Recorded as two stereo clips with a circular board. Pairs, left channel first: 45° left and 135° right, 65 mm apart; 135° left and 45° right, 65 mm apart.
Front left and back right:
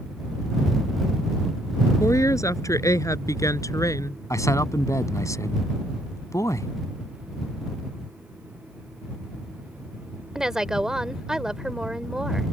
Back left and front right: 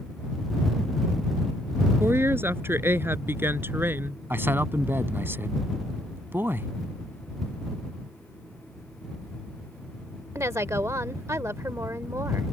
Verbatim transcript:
Four years after Ahab began to reign, I sat up in bed and I said, boy. And as I go on, I love her more and more.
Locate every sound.
2.0 s a woman speaking: 5° left; by 4.2 s 10° left
4.3 s a man speaking: 10° left
10.3 s a woman speaking: 60° right